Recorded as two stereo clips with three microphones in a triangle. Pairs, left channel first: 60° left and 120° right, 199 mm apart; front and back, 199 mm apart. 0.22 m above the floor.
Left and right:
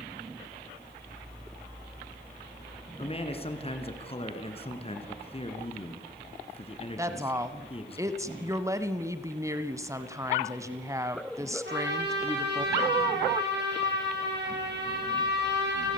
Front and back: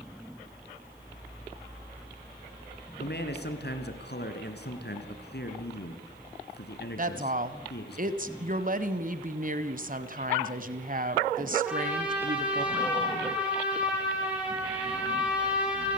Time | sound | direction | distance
3.0 | a man speaking | 5° left | 3 m
7.0 | a woman speaking | 175° left | 1.3 m
11.7 | a trumpet | 95° right | 7 m